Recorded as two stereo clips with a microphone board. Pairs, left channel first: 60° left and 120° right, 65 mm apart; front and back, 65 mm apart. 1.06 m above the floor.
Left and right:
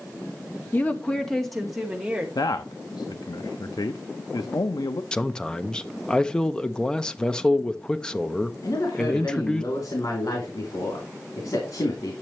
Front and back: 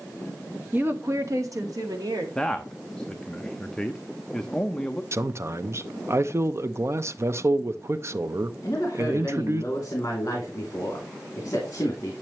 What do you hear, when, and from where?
0.7 s a woman speaking: 115° left, 0.9 m; by 2.2 s 155° left, 2.5 m
2.4 s a man speaking: 80° left, 0.6 m
5.1 s a man speaking: 135° left, 0.6 m
8.6 s a woman speaking: 45° left, 2.5 m